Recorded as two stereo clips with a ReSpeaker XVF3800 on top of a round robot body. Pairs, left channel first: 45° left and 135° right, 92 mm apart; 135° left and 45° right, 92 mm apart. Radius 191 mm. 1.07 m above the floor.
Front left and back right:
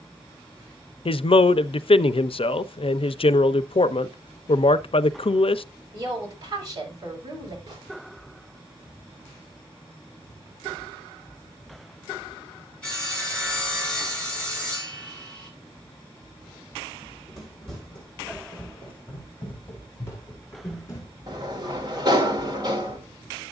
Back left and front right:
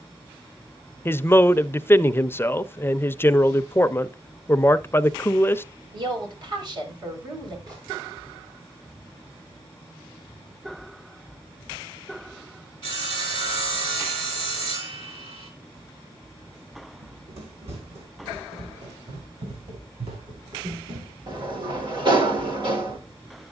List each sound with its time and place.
1.1 s a man speaking: 70° left, 0.6 m
5.9 s a woman speaking: 85° right, 4.5 m
7.7 s a gunshot: 90° right, 5 m
12.8 s sawing: 35° right, 4.5 m
17.0 s running footsteps: 45° right, 4 m; by 21.1 s 15° right, 4.5 m
21.3 s a sliding door: 85° right, 1.0 m